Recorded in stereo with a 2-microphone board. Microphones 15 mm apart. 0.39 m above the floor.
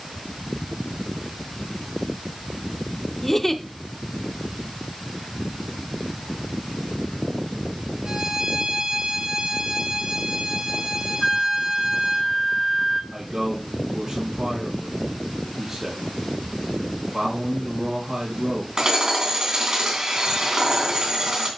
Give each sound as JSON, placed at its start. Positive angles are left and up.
{"t": 3.2, "sound": "a giggle", "side_deg": 10, "distance_m": 0.9}
{"t": 8.1, "sound": "a violin", "side_deg": -80, "distance_m": 4.5}
{"t": 11.2, "sound": "a flute", "side_deg": 15, "distance_m": 1.4}
{"t": 13.1, "sound": "a man speaking", "side_deg": -55, "distance_m": 4.0}
{"t": 18.8, "sound": "hammering", "side_deg": -55, "distance_m": 3.0}